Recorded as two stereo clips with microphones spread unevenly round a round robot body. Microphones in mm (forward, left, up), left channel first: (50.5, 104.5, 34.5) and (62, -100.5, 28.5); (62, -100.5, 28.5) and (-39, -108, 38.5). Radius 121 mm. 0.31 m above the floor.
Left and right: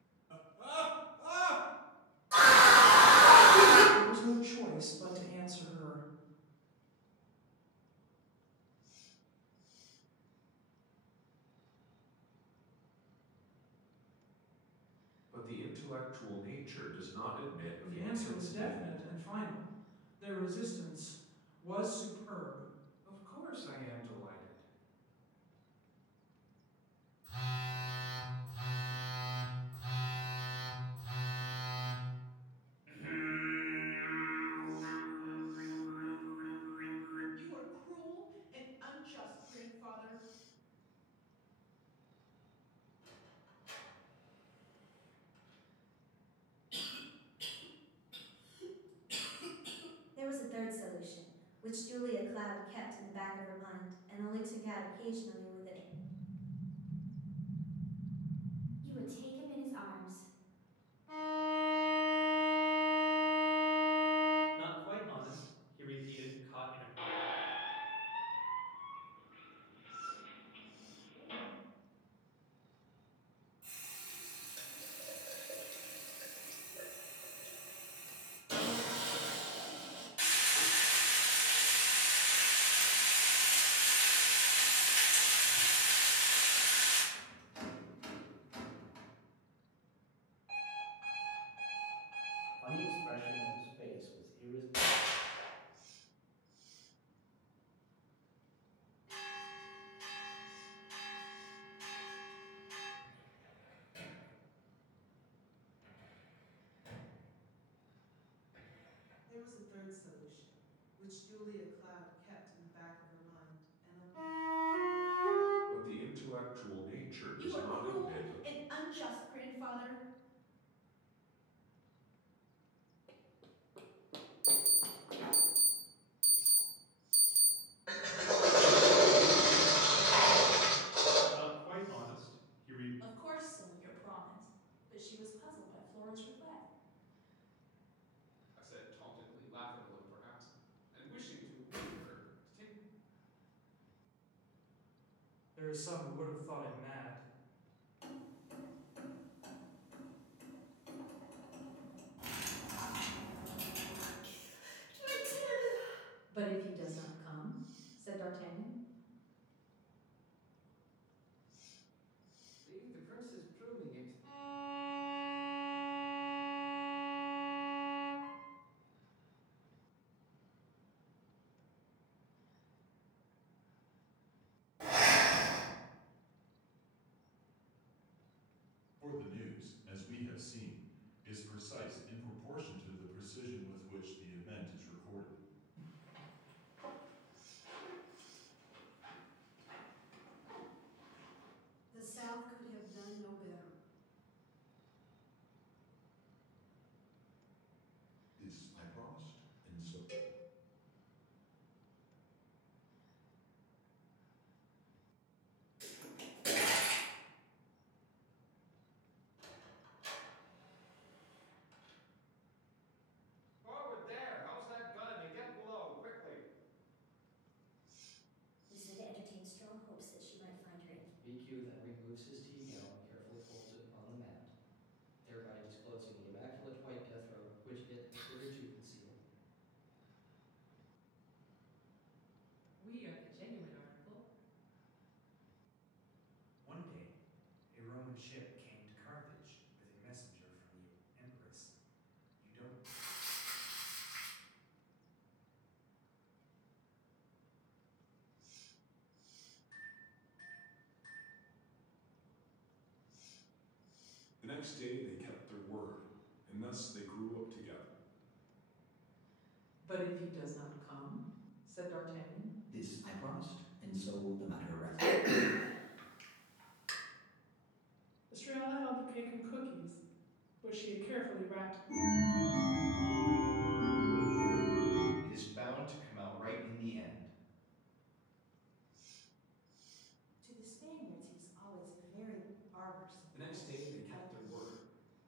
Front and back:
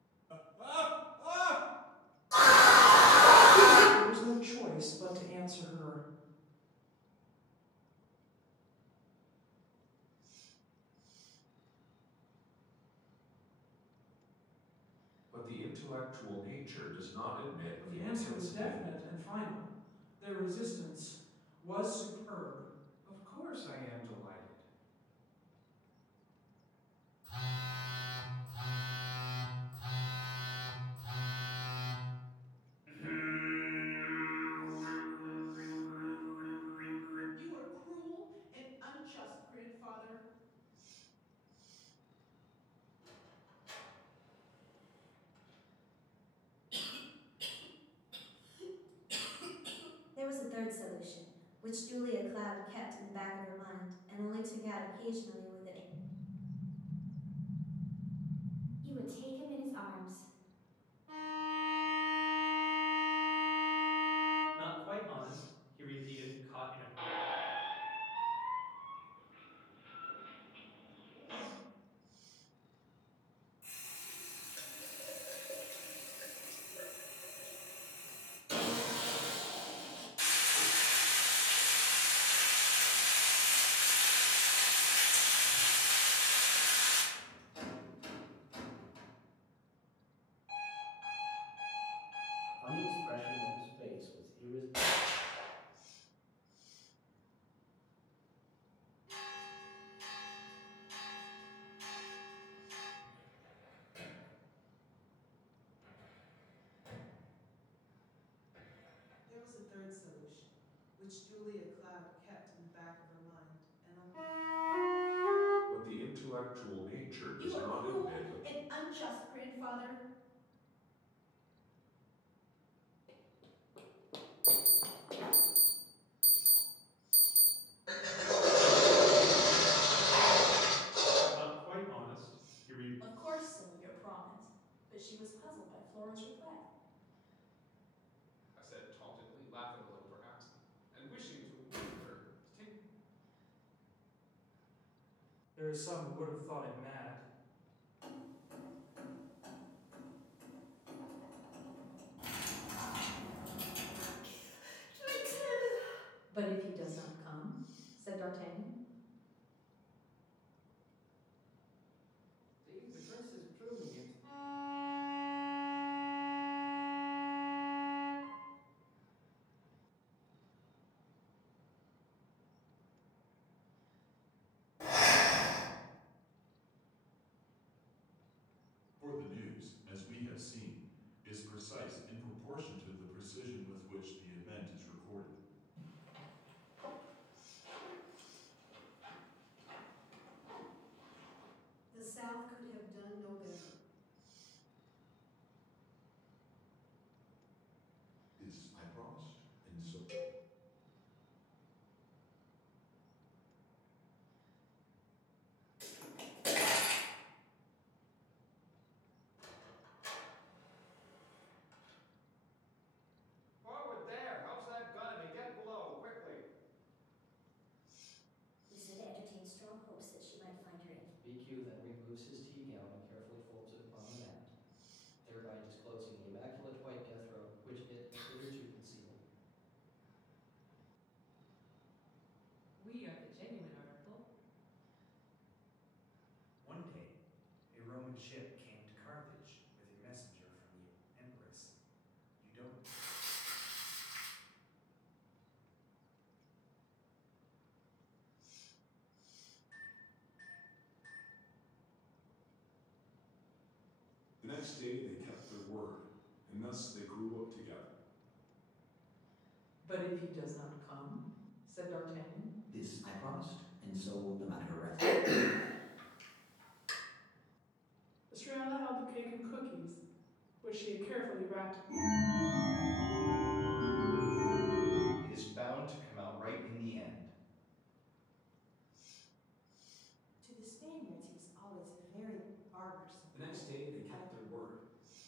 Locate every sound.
0.3 s a scream: 160° right, 2.0 m; by 1.6 s 25° right, 1.7 m
2.3 s a scream: 10° right, 1.3 m
3.9 s a woman speaking: 90° right, 0.9 m
15.3 s a man speaking: 145° right, 1.4 m
17.8 s a woman speaking: 10° right, 1.7 m
23.0 s a man speaking: 20° right, 1.8 m
27.2 s a phone buzzing: 130° right, 1.1 m
32.9 s singing: 95° left, 1.3 m
37.3 s a woman speaking: 5° right, 1.6 m
43.0 s a sliding door: 85° left, 1.0 m
46.7 s a cough: 160° left, 1.2 m
50.2 s a woman speaking: 125° right, 1.6 m
55.9 s an explosion: 95° right, 2.0 m
58.8 s a woman speaking: 170° right, 1.8 m
61.1 s a violin: 170° left, 0.6 m
64.5 s a man speaking: 60° left, 0.9 m
67.0 s a squeak: 90° left, 0.5 m
73.6 s a running tap: 35° right, 0.6 m
78.5 s sawing: 160° right, 1.2 m
80.2 s frying: 10° right, 1.4 m
87.1 s a rattle: 5° right, 1.1 m
90.5 s an alarm clock: 175° right, 1.5 m
92.5 s a man speaking: 175° right, 1.7 m
94.7 s a gunshot: 95° left, 0.7 m
99.1 s a bell: 175° right, 1.3 m
103.0 s a cupboard door: 135° left, 1.0 m
109.3 s a woman speaking: 80° right, 1.6 m
114.1 s a flute: 75° right, 1.3 m
115.7 s a man speaking: 145° right, 1.0 m
117.4 s a woman speaking: 160° right, 1.1 m
123.1 s running footsteps: 15° left, 0.6 m; by 125.4 s 90° right, 1.0 m
124.4 s an alarm: 105° right, 0.6 m
127.9 s a drill: 5° right, 0.9 m
131.3 s a man speaking: 130° left, 1.1 m
133.0 s a woman speaking: 55° right, 1.8 m
138.6 s a man speaking: 60° right, 1.0 m
141.7 s a whoosh: 165° right, 0.5 m
145.6 s a man speaking: 15° left, 1.1 m
148.0 s keys jangling: 45° left, 0.7 m
152.2 s cutlery clinking: 15° right, 1.2 m
154.2 s a sneeze: 65° left, 1.0 m
156.3 s a woman speaking: 130° right, 1.4 m
162.6 s a man speaking: 160° right, 1.4 m
164.2 s a violin: 150° left, 1.2 m
168.2 s a piano: 170° left, 0.5 m
174.8 s breathing: 35° right, 1.5 m
179.0 s a man speaking: 115° right, 1.9 m
185.8 s a zipper: 165° right, 0.6 m
191.9 s a woman speaking: 110° right, 1.8 m
198.4 s a man speaking: 75° left, 1.0 m
200.1 s a cowbell: 80° right, 1.9 m
205.8 s a pop: 100° right, 1.9 m
209.4 s a sliding door: 40° right, 0.7 m
213.6 s a woman speaking: 150° right, 1.1 m
218.7 s a woman speaking: 70° left, 1.1 m
221.2 s a man speaking: 80° left, 1.3 m
228.1 s whispering: 65° right, 1.3 m
232.8 s a woman speaking: 100° right, 1.9 m
236.6 s a man speaking: 60° right, 1.2 m
242.8 s crumpling: 175° right, 0.9 m
249.7 s a microwave: 35° left, 0.8 m
254.4 s a man speaking: 15° left, 1.0 m
259.8 s a woman speaking: 30° left, 1.1 m
262.7 s a man speaking: 105° left, 1.2 m
265.0 s throat clearing: 5° right, 1.0 m
268.3 s a woman speaking: 75° left, 1.0 m
271.9 s a chime: 170° left, 0.9 m
275.2 s a man speaking: 85° left, 1.4 m
280.4 s a woman speaking: 110° right, 1.7 m
283.3 s a man speaking: 170° right, 0.9 m